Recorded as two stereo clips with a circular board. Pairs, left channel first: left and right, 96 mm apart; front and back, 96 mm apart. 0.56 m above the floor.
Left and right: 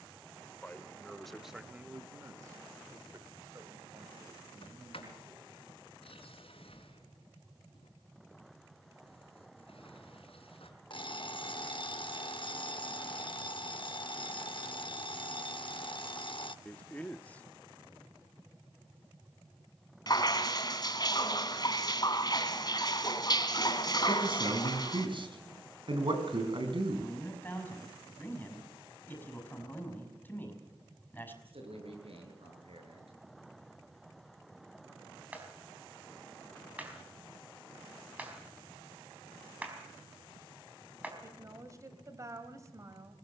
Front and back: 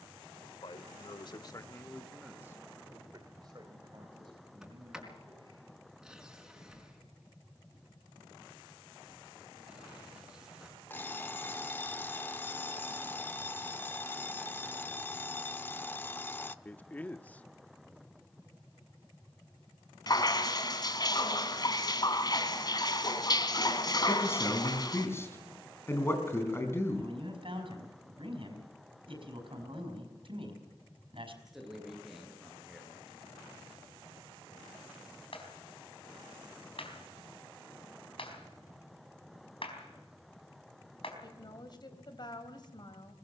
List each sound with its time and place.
0.4 s a man speaking: 15° left, 2.5 m; by 5.6 s 150° right, 5.5 m
4.6 s a sliding door: 95° left, 4 m
10.9 s an alarm clock: 70° left, 0.6 m
16.6 s a man speaking: 40° left, 0.7 m
20.1 s dripping: 45° left, 2.0 m
24.1 s a man speaking: 65° right, 4.5 m
27.0 s a man speaking: 160° left, 5.5 m
31.4 s a man speaking: 95° right, 7.5 m
35.3 s a clap: 15° right, 4.5 m
41.2 s a woman speaking: 35° right, 3 m